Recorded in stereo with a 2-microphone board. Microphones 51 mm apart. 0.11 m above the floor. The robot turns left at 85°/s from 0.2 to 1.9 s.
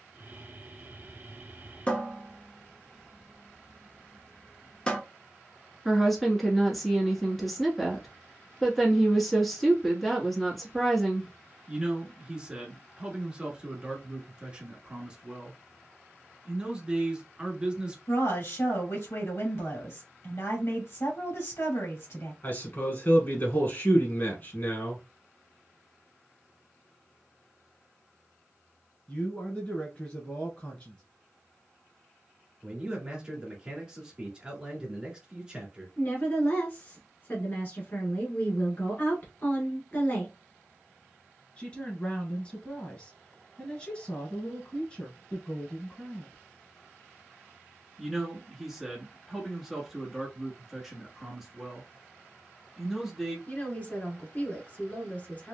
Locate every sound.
1.9 s a cupboard door: 20° left (ahead or behind), 0.7 m
5.8 s a woman speaking: centre (ahead or behind), 1.3 m
11.7 s a man speaking: 20° right (ahead or behind), 1.2 m
18.1 s a woman speaking: 55° left (ahead or behind), 1.9 m
22.4 s a man speaking: 40° left (ahead or behind), 2 m
29.1 s a man speaking: 20° left (ahead or behind), 1.3 m
32.6 s a man speaking: 20° right (ahead or behind), 1.6 m
36.0 s a woman speaking: 35° left (ahead or behind), 1.4 m
41.6 s a woman speaking: 20° left (ahead or behind), 1.5 m
48.0 s a man speaking: 5° right (ahead or behind), 1.3 m
53.5 s a woman speaking: 30° left (ahead or behind), 1.2 m